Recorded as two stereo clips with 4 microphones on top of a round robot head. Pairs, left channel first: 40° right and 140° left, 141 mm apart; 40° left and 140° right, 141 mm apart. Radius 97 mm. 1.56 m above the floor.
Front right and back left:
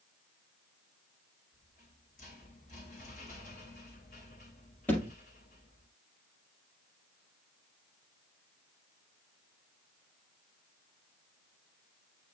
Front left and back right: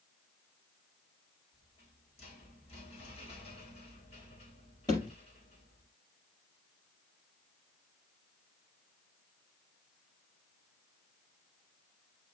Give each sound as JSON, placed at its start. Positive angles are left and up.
{"t": 1.5, "sound": "a rattle", "azimuth_deg": -5, "distance_m": 2.5}
{"t": 4.9, "sound": "a thud", "azimuth_deg": 20, "distance_m": 1.6}